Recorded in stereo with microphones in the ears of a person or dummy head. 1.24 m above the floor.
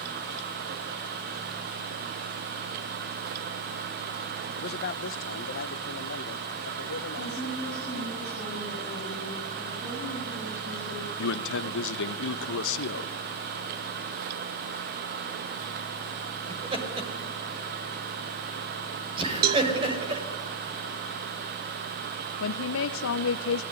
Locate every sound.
4.6 s a man speaking: 40° left (ahead or behind), 0.7 m; by 7.9 s 70° left (ahead or behind), 2.5 m
7.2 s a woman speaking: 10° right (ahead or behind), 9 m
11.2 s a man speaking: 70° left (ahead or behind), 1.2 m
16.5 s laughter: 30° right (ahead or behind), 6 m
19.4 s a cowbell: 45° right (ahead or behind), 0.6 m
22.4 s a woman speaking: 65° left (ahead or behind), 0.7 m